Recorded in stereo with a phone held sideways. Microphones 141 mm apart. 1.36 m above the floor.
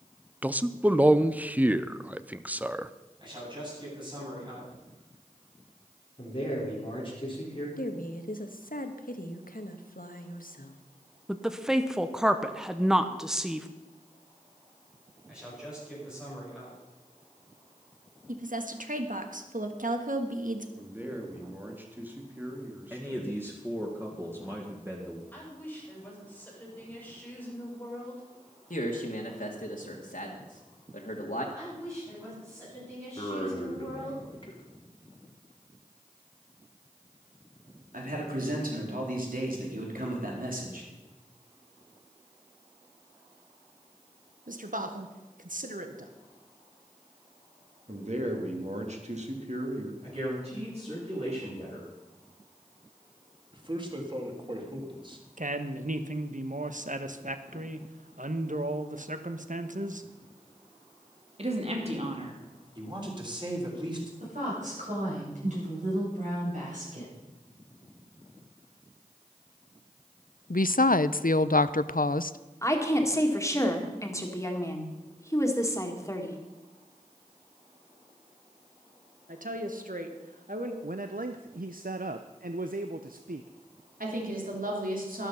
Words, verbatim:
Doesn't belong here, I think, sir. I shall just give the summary of it. From there we march to Superior. Dear me, it is a sad pity you cannot fly yourself. But the faithful carpet had not deceived. I shall just give the summary of it. He possessed a trade box full of calico beads. From there we march to Superiors. Any of these four couples might have been the... I wish there wasn't such a thing as shoes in the world. Here she manifested a certain sadness, but heard a what? I wish there wasn't such a thing as shoes in the world. I've had a presentiment all these days that you would come with that message. Mister Botham, consider it done. From there we march to Superior. A guaranteed circulation letter. At first I thought it quite hopeless. Can anything be more satisfactory under all the circumstances? It is an empty honor. He wanted to save at least... The fox climbed into the little brown basket. Besides, the old doctor paused. I can't say for sure, answered the young man. He was this side of thirty. I tell you straight, I went... When at length he sat up and was able to speak. I think it is the loveliest song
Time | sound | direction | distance
0.4 | a man speaking | 10° right (ahead or behind) | 0.6 m
3.2 | a man speaking | 35° right (ahead or behind) | 8.5 m
6.2 | a man speaking | 40° left (ahead or behind) | 4.5 m
7.8 | a woman speaking | 80° left | 1.5 m
11.3 | a woman speaking | 5° right (ahead or behind) | 0.8 m
15.3 | a man speaking | 5° right (ahead or behind) | 7 m
18.3 | a woman speaking | 70° right (ahead or behind) | 1.4 m
20.8 | a man speaking | 15° right (ahead or behind) | 2.5 m
22.9 | a man speaking | 15° right (ahead or behind) | 2.0 m
25.3 | a woman speaking | 10° left (ahead or behind) | 7.5 m
28.7 | a man speaking | 75° left (ahead or behind) | 1.8 m
31.6 | a woman speaking | 15° right (ahead or behind) | 8.5 m
33.2 | a man speaking | 35° left (ahead or behind) | 4 m
37.9 | a man speaking | 85° right | 4 m
44.5 | a man speaking | 70° right (ahead or behind) | 1.3 m
47.9 | a man speaking | 55° right (ahead or behind) | 2.5 m
50.0 | a woman speaking | 50° right (ahead or behind) | 9 m
53.5 | a man speaking | 35° right (ahead or behind) | 2.5 m
55.4 | a woman speaking | 65° right (ahead or behind) | 1.1 m
61.4 | a woman speaking | 45° right (ahead or behind) | 2.5 m
62.8 | a woman speaking | 35° right (ahead or behind) | 3.5 m
64.2 | a woman speaking | 60° right (ahead or behind) | 9 m
70.5 | a woman speaking | 80° left | 0.5 m
72.6 | a woman speaking | 20° left (ahead or behind) | 1.9 m
79.3 | a woman speaking | 75° right (ahead or behind) | 1.6 m
80.8 | a man speaking | 85° right | 0.6 m
84.0 | a woman speaking | 80° right | 3 m